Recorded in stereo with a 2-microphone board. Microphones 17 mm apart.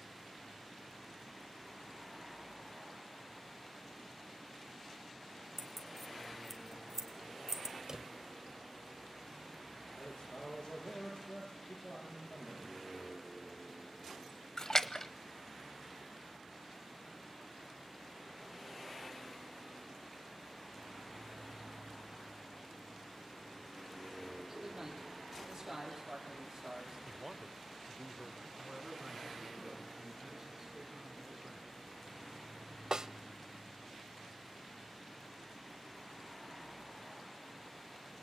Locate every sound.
5.6 s keys jangling: 10° right (ahead or behind), 2.5 m; by 7.8 s 35° right (ahead or behind), 1.7 m
7.9 s a drawer: 45° right (ahead or behind), 0.9 m
10.0 s a man speaking: 60° left (ahead or behind), 9 m
14.6 s a splash: 40° left (ahead or behind), 0.7 m
24.5 s a man speaking: 30° right (ahead or behind), 9.5 m
27.1 s a man speaking: 5° right (ahead or behind), 0.8 m
28.6 s a man speaking: 35° right (ahead or behind), 4 m
32.9 s a snare drum: 50° right (ahead or behind), 0.5 m